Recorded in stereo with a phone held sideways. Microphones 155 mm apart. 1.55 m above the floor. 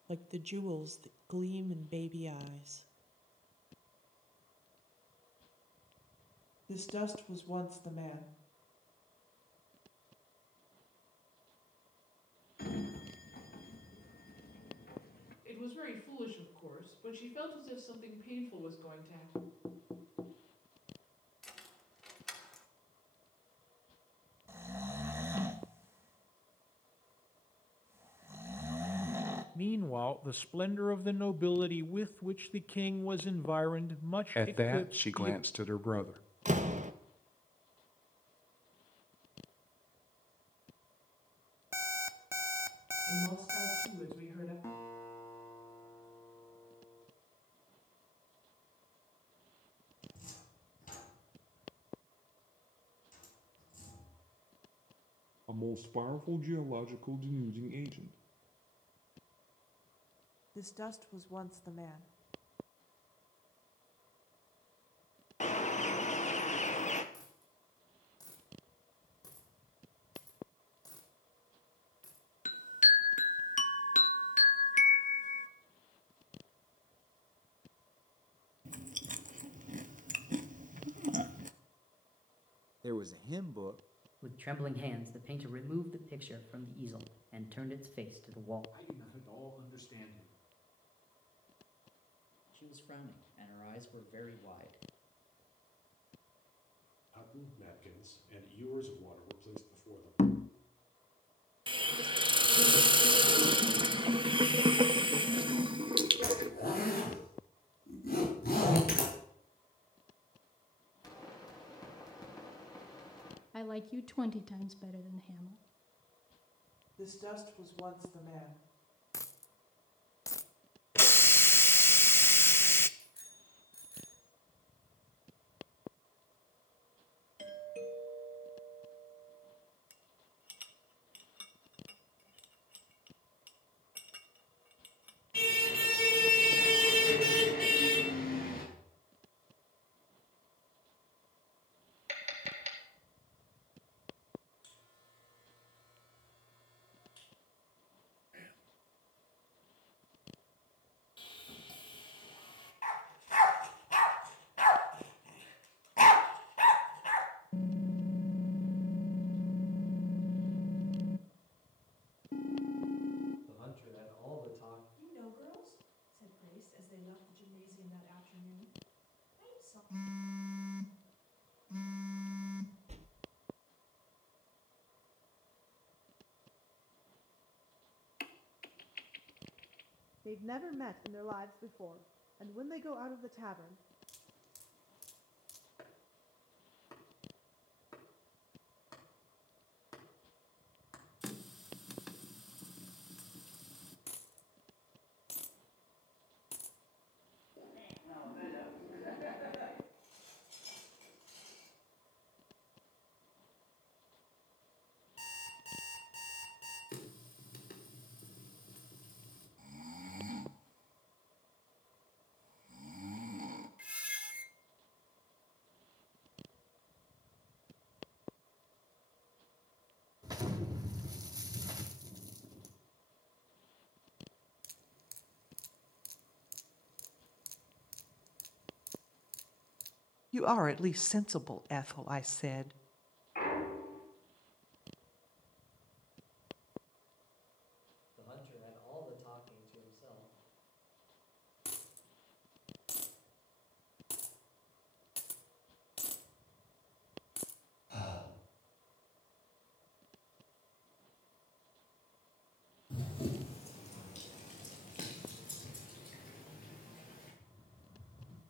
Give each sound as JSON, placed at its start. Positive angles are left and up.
{"t": 0.1, "sound": "a woman speaking", "side_deg": -45, "distance_m": 1.0}
{"t": 6.7, "sound": "a woman speaking", "side_deg": 45, "distance_m": 2.5}
{"t": 12.6, "sound": "a sliding door", "side_deg": 85, "distance_m": 2.0}
{"t": 15.4, "sound": "a woman speaking", "side_deg": 55, "distance_m": 6.5}
{"t": 19.4, "sound": "knocking", "side_deg": 20, "distance_m": 1.3}
{"t": 21.4, "sound": "keys jangling", "side_deg": 0, "distance_m": 2.5}
{"t": 24.5, "sound": "snoring", "side_deg": -15, "distance_m": 1.4}
{"t": 29.6, "sound": "a man speaking", "side_deg": 10, "distance_m": 0.6}
{"t": 34.4, "sound": "a man speaking", "side_deg": 10, "distance_m": 0.9}
{"t": 36.5, "sound": "a door slam", "side_deg": -55, "distance_m": 1.1}
{"t": 41.7, "sound": "an alarm clock", "side_deg": -15, "distance_m": 1.2}
{"t": 43.1, "sound": "a woman speaking", "side_deg": 10, "distance_m": 7.5}
{"t": 44.6, "sound": "a guitar", "side_deg": 15, "distance_m": 2.5}
{"t": 50.0, "sound": "a cupboard door", "side_deg": 60, "distance_m": 4.5}
{"t": 55.5, "sound": "a man speaking", "side_deg": -65, "distance_m": 0.8}
{"t": 60.5, "sound": "a woman speaking", "side_deg": 20, "distance_m": 1.1}
{"t": 65.4, "sound": "a bird", "side_deg": 50, "distance_m": 1.6}
{"t": 67.1, "sound": "a dropped coin", "side_deg": 25, "distance_m": 6.0}
{"t": 72.5, "sound": "a chime", "side_deg": 55, "distance_m": 1.2}
{"t": 78.7, "sound": "chewing", "side_deg": -60, "distance_m": 0.9}
{"t": 82.8, "sound": "a man speaking", "side_deg": -25, "distance_m": 0.5}
{"t": 84.2, "sound": "a man speaking", "side_deg": -10, "distance_m": 2.5}
{"t": 88.7, "sound": "a man speaking", "side_deg": 25, "distance_m": 3.5}
{"t": 92.5, "sound": "a man speaking", "side_deg": 55, "distance_m": 2.5}
{"t": 97.1, "sound": "a man speaking", "side_deg": 50, "distance_m": 4.5}
{"t": 100.2, "sound": "knocking", "side_deg": 50, "distance_m": 0.8}
{"t": 101.7, "sound": "a hiss", "side_deg": -35, "distance_m": 1.0}
{"t": 106.2, "sound": "a zipper", "side_deg": 85, "distance_m": 5.5}
{"t": 111.0, "sound": "a pop", "side_deg": 25, "distance_m": 8.0}
{"t": 113.5, "sound": "a woman speaking", "side_deg": 5, "distance_m": 1.0}
{"t": 117.0, "sound": "a woman speaking", "side_deg": 25, "distance_m": 5.5}
{"t": 119.1, "sound": "a dropped coin", "side_deg": 20, "distance_m": 0.8}
{"t": 121.0, "sound": "a hiss", "side_deg": 15, "distance_m": 0.6}
{"t": 123.0, "sound": "a bicycle bell", "side_deg": 35, "distance_m": 7.0}
{"t": 127.4, "sound": "a doorbell", "side_deg": -60, "distance_m": 3.5}
{"t": 129.9, "sound": "a rattle", "side_deg": -10, "distance_m": 1.1}
{"t": 135.3, "sound": "a car horn", "side_deg": 75, "distance_m": 6.0}
{"t": 142.1, "sound": "tapping", "side_deg": -50, "distance_m": 3.5}
{"t": 144.6, "sound": "a buzzer", "side_deg": 30, "distance_m": 5.5}
{"t": 148.3, "sound": "whispering", "side_deg": -70, "distance_m": 0.8}
{"t": 151.2, "sound": "sawing", "side_deg": 30, "distance_m": 3.0}
{"t": 152.8, "sound": "a dog barking", "side_deg": 55, "distance_m": 3.0}
{"t": 157.5, "sound": "typing on a keyboard", "side_deg": 65, "distance_m": 1.1}
{"t": 163.5, "sound": "a man speaking", "side_deg": 40, "distance_m": 8.0}
{"t": 165.0, "sound": "a woman speaking", "side_deg": 75, "distance_m": 9.0}
{"t": 169.9, "sound": "a phone buzzing", "side_deg": -10, "distance_m": 1.7}
{"t": 172.9, "sound": "a whoosh", "side_deg": -45, "distance_m": 0.6}
{"t": 178.2, "sound": "a crack", "side_deg": 75, "distance_m": 1.0}
{"t": 180.2, "sound": "a woman speaking", "side_deg": -20, "distance_m": 0.8}
{"t": 184.1, "sound": "dripping", "side_deg": 0, "distance_m": 3.5}
{"t": 185.8, "sound": "chopping", "side_deg": 20, "distance_m": 3.5}
{"t": 191.2, "sound": "a running tap", "side_deg": 0, "distance_m": 1.4}
{"t": 194.1, "sound": "a dropped coin", "side_deg": 40, "distance_m": 1.4}
{"t": 197.6, "sound": "laughter", "side_deg": 80, "distance_m": 4.0}
{"t": 199.9, "sound": "dishes clattering", "side_deg": 40, "distance_m": 8.5}
{"t": 205.2, "sound": "an alarm clock", "side_deg": 40, "distance_m": 8.5}
{"t": 206.9, "sound": "a running tap", "side_deg": 70, "distance_m": 3.0}
{"t": 209.6, "sound": "snoring", "side_deg": -60, "distance_m": 1.6}
{"t": 213.8, "sound": "a squeak", "side_deg": -10, "distance_m": 0.8}
{"t": 220.2, "sound": "an explosion", "side_deg": -25, "distance_m": 2.5}
{"t": 224.6, "sound": "dripping", "side_deg": -85, "distance_m": 0.7}
{"t": 230.3, "sound": "a woman speaking", "side_deg": 5, "distance_m": 0.6}
{"t": 233.3, "sound": "a clunk", "side_deg": 75, "distance_m": 4.5}
{"t": 238.2, "sound": "a man speaking", "side_deg": 35, "distance_m": 5.5}
{"t": 241.7, "sound": "a dropped coin", "side_deg": 40, "distance_m": 1.8}
{"t": 247.9, "sound": "breathing", "side_deg": 85, "distance_m": 3.5}
{"t": 252.9, "sound": "running footsteps", "side_deg": 30, "distance_m": 4.0}
{"t": 257.4, "sound": "a rattle", "side_deg": 30, "distance_m": 3.5}